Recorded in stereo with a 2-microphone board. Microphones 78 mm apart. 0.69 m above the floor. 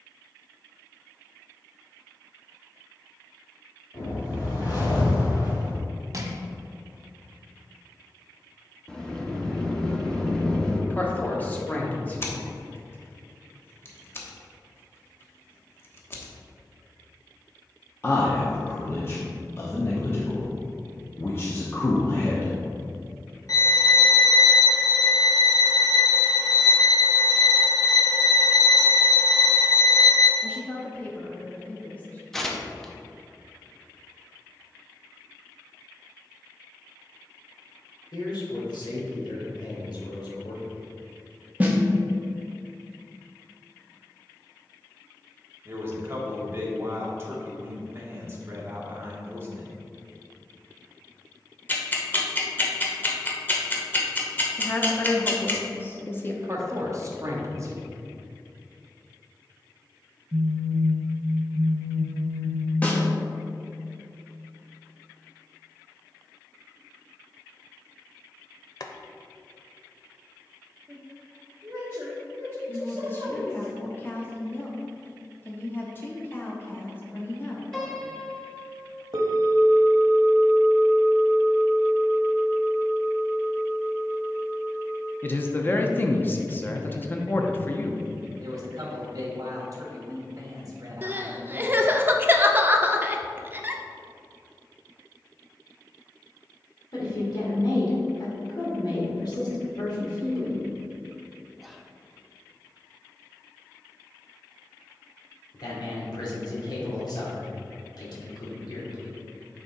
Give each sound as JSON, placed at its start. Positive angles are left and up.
{"t": 3.9, "sound": "a whoosh", "side_deg": 60, "distance_m": 2.5}
{"t": 6.1, "sound": "crushing", "side_deg": -45, "distance_m": 1.0}
{"t": 8.9, "sound": "a sliding door", "side_deg": 10, "distance_m": 0.9}
{"t": 10.9, "sound": "a man speaking", "side_deg": 20, "distance_m": 1.2}
{"t": 12.2, "sound": "scissors", "side_deg": 30, "distance_m": 1.1}
{"t": 18.0, "sound": "a man speaking", "side_deg": 35, "distance_m": 0.9}
{"t": 23.5, "sound": "a violin", "side_deg": 50, "distance_m": 0.8}
{"t": 30.4, "sound": "a woman speaking", "side_deg": 20, "distance_m": 0.8}
{"t": 32.3, "sound": "tearing paper", "side_deg": 5, "distance_m": 0.7}
{"t": 38.1, "sound": "a man speaking", "side_deg": 75, "distance_m": 2.5}
{"t": 41.6, "sound": "a snare drum", "side_deg": -20, "distance_m": 1.0}
{"t": 45.6, "sound": "a man speaking", "side_deg": -35, "distance_m": 1.5}
{"t": 51.7, "sound": "ticking", "side_deg": 25, "distance_m": 1.0}
{"t": 54.6, "sound": "a woman speaking", "side_deg": 30, "distance_m": 0.8}
{"t": 56.4, "sound": "a man speaking", "side_deg": -40, "distance_m": 1.2}
{"t": 60.3, "sound": "a phone buzzing", "side_deg": -30, "distance_m": 0.6}
{"t": 62.8, "sound": "a snare drum", "side_deg": 20, "distance_m": 1.2}
{"t": 68.8, "sound": "boiling", "side_deg": 55, "distance_m": 0.6}
{"t": 70.9, "sound": "a woman speaking", "side_deg": -30, "distance_m": 1.6}
{"t": 72.7, "sound": "a woman speaking", "side_deg": 30, "distance_m": 1.4}
{"t": 77.7, "sound": "a piano", "side_deg": 10, "distance_m": 2.0}
{"t": 79.1, "sound": "a bell", "side_deg": -70, "distance_m": 0.9}
{"t": 85.2, "sound": "a man speaking", "side_deg": 25, "distance_m": 0.7}
{"t": 88.4, "sound": "a man speaking", "side_deg": -50, "distance_m": 1.7}
{"t": 91.0, "sound": "crying", "side_deg": -25, "distance_m": 0.5}
{"t": 96.9, "sound": "a woman speaking", "side_deg": 65, "distance_m": 2.5}
{"t": 101.6, "sound": "whispering", "side_deg": 0, "distance_m": 0.5}
{"t": 105.5, "sound": "a man speaking", "side_deg": 65, "distance_m": 2.0}